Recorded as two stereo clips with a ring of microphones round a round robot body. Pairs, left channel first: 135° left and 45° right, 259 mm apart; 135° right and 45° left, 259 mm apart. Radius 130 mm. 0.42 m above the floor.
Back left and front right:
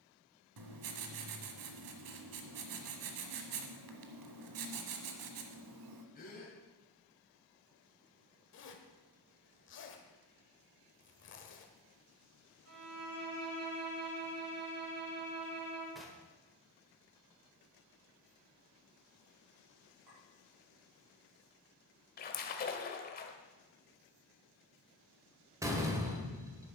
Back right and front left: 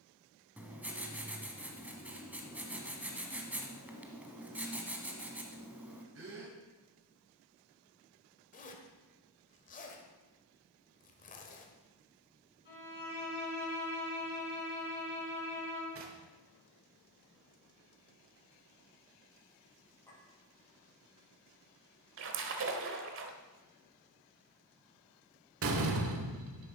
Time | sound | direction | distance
0.6 | writing | 40° right | 1.3 m
6.2 | a gasp | 80° left | 2.5 m
8.5 | a zipper | 170° left | 1.3 m
12.7 | a violin | 85° right | 6 m
15.9 | knocking | 45° left | 1.4 m
20.1 | a clink | 55° right | 6 m
22.2 | a splash | 80° left | 1.1 m
25.6 | a door slam | 30° left | 1.3 m